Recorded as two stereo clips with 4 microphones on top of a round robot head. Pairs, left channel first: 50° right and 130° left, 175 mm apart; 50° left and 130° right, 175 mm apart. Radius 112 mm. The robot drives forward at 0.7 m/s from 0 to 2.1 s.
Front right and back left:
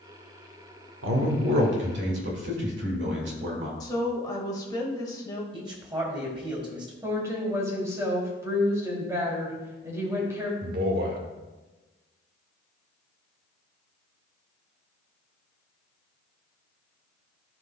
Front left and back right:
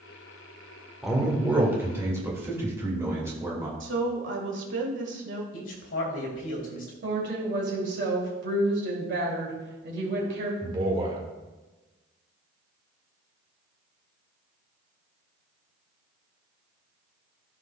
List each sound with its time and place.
1.0 s a man speaking: 140° left, 1.3 m; by 3.7 s 155° left, 2.0 m
3.8 s a woman speaking: 120° right, 1.7 m
5.5 s a man speaking: 65° left, 3 m
7.0 s a woman speaking: 155° right, 2.5 m
10.6 s a man speaking: 165° left, 1.4 m